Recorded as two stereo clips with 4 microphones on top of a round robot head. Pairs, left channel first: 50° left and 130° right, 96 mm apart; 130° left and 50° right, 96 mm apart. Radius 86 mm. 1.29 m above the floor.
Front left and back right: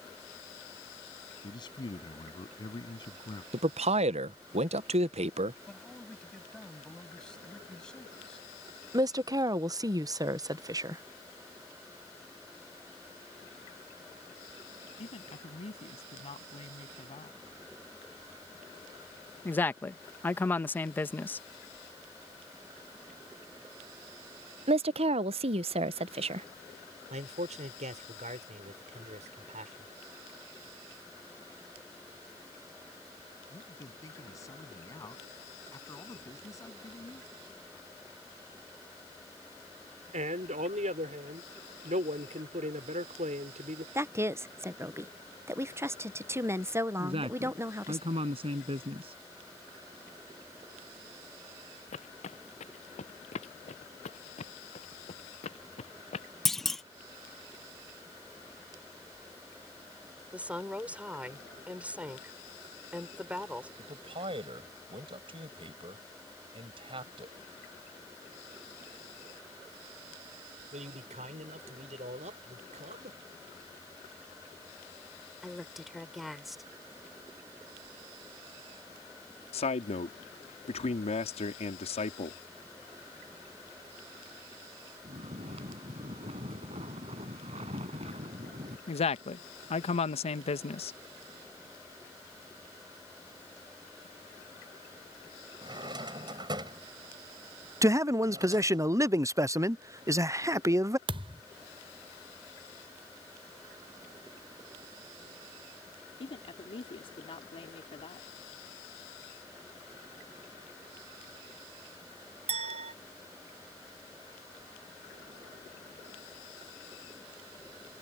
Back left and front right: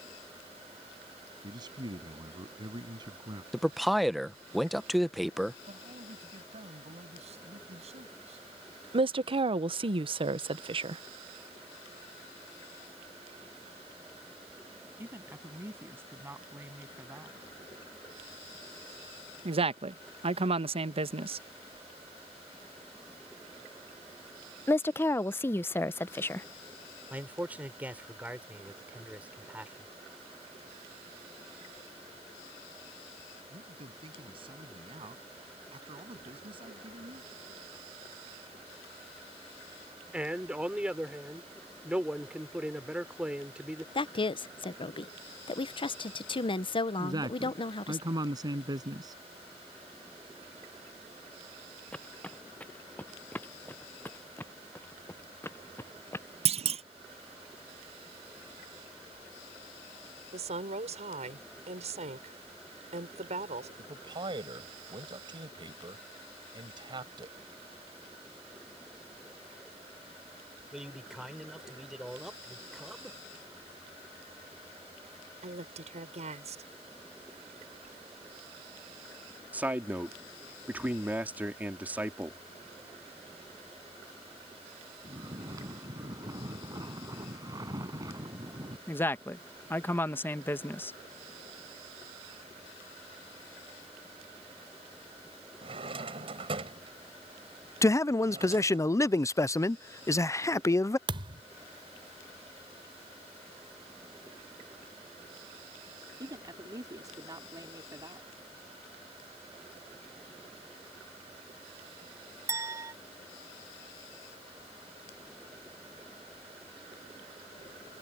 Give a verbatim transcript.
He disputed, however, every inch of ground. The proprietor went up to the paper. Mister Carroll will see you, sir, said Fisher. Even Epimetheus did not blame me for that. Exactly. I come on the same business. Mister Carroll will see you, sir, said Fisher. My unfortunate guest regards me with the tenderest compassion. You've been thinking of selling me out after all the business I've given you? And, on the other hand, no one can put in a better claim to be the... Fact is, said Roby, that we've trusted to two men so long exactly. that we don't know how to... I come on the same business. The sun rose high and sank, and the battle... The proprietor went up to the paper and tapped it. Will you be kind enough to read it all up, Miss Cub? I looked at her aghast. Side note, between master and disciple. Exactly. I come on the same business. To have in one's possession a living specimen is a happy event. Even Epimetheus did not blame me for that.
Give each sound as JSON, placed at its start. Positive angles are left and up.
{"t": 1.4, "sound": "a man speaking", "azimuth_deg": 0}
{"t": 3.5, "sound": "a man speaking", "azimuth_deg": -135}
{"t": 5.7, "sound": "a man speaking", "azimuth_deg": -35}
{"t": 8.9, "sound": "a woman speaking", "azimuth_deg": -80}
{"t": 15.0, "sound": "a woman speaking", "azimuth_deg": 20}
{"t": 19.4, "sound": "a woman speaking", "azimuth_deg": -25}
{"t": 24.7, "sound": "a woman speaking", "azimuth_deg": -160}
{"t": 27.1, "sound": "a man speaking", "azimuth_deg": -125}
{"t": 33.5, "sound": "a man speaking", "azimuth_deg": -10}
{"t": 40.1, "sound": "a man speaking", "azimuth_deg": -130}
{"t": 44.0, "sound": "a woman speaking", "azimuth_deg": 165}
{"t": 47.0, "sound": "a woman speaking", "azimuth_deg": -100}
{"t": 51.9, "sound": "footsteps", "azimuth_deg": 55}
{"t": 56.5, "sound": "a clunk", "azimuth_deg": -40}
{"t": 60.3, "sound": "a woman speaking", "azimuth_deg": -55}
{"t": 63.8, "sound": "a man speaking", "azimuth_deg": -90}
{"t": 70.7, "sound": "a man speaking", "azimuth_deg": -135}
{"t": 75.4, "sound": "a woman speaking", "azimuth_deg": -45}
{"t": 79.5, "sound": "a man speaking", "azimuth_deg": 30}
{"t": 85.0, "sound": "snoring", "azimuth_deg": -105}
{"t": 88.9, "sound": "a woman speaking", "azimuth_deg": 65}
{"t": 95.6, "sound": "a drawer", "azimuth_deg": -80}
{"t": 97.8, "sound": "a man speaking", "azimuth_deg": 180}
{"t": 101.1, "sound": "a thud", "azimuth_deg": -90}
{"t": 106.2, "sound": "a woman speaking", "azimuth_deg": 10}
{"t": 112.5, "sound": "a clink", "azimuth_deg": -110}